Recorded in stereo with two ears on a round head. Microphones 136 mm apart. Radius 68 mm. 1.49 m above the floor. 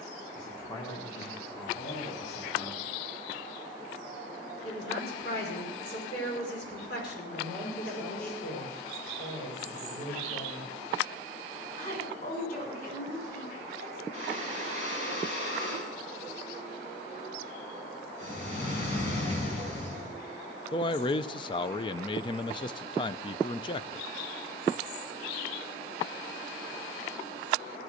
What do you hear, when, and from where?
0.3 s a man speaking: 25° left (ahead or behind), 1.7 m
1.7 s a man speaking: 85° left, 7.5 m
4.6 s a woman speaking: 75° left (ahead or behind), 5.5 m
7.3 s a woman speaking: 60° left (ahead or behind), 7 m
11.8 s a woman speaking: 65° left (ahead or behind), 8.5 m
14.1 s breathing: 75° left (ahead or behind), 7 m
20.7 s a man speaking: 30° left (ahead or behind), 0.5 m